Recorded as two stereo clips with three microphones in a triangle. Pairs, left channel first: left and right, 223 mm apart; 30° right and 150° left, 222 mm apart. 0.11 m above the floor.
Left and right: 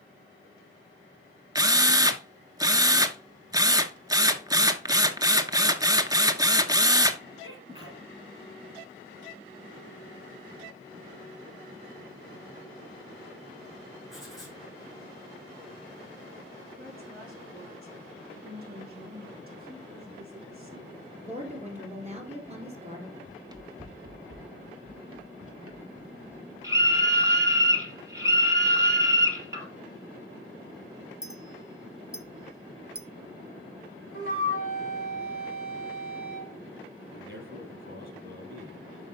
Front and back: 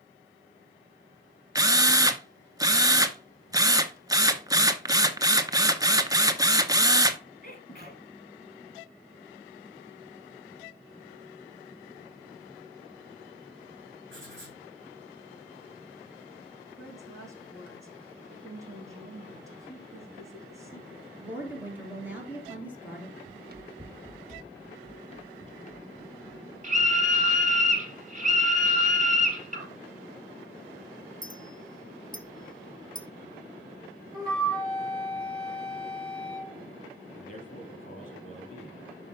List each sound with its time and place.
1.6 s a drill: 150° right, 0.7 m
7.4 s a sneeze: 50° right, 1.4 m
14.1 s writing: straight behind, 3.5 m
16.8 s a woman speaking: 135° right, 4.5 m
21.2 s a woman speaking: 130° right, 2 m
23.2 s running footsteps: 175° right, 0.9 m; by 27.6 s 75° right, 3 m
26.6 s a scream: 165° right, 3 m
31.2 s a clink: 10° right, 0.9 m
34.1 s a flute: 140° right, 3.5 m
37.1 s a man speaking: 80° right, 2.5 m